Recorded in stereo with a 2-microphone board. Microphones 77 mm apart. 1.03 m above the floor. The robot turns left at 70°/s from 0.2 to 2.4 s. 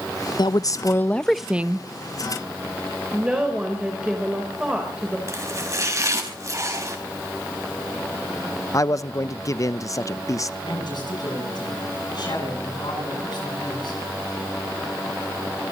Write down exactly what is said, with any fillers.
That would spoil everything. No one had given a thought to the... I wasn't going to give in to such a beast.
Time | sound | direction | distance
0.4 | a woman speaking | 70° left | 0.7 m
3.1 | a woman speaking | 15° right (ahead or behind) | 3.5 m
5.3 | chopping | 40° right (ahead or behind) | 4 m
8.7 | a man speaking | 40° left (ahead or behind) | 0.7 m
10.6 | a man speaking | 65° left (ahead or behind) | 9 m